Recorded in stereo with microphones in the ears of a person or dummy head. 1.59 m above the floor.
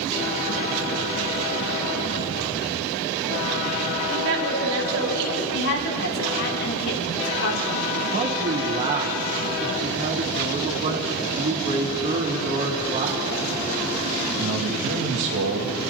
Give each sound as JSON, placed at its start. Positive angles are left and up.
{"t": 4.1, "sound": "a woman speaking", "side_deg": -65, "distance_m": 5.0}
{"t": 5.5, "sound": "a woman speaking", "side_deg": 85, "distance_m": 4.5}
{"t": 8.1, "sound": "a man speaking", "side_deg": -35, "distance_m": 3.0}
{"t": 14.3, "sound": "a man speaking", "side_deg": -75, "distance_m": 2.5}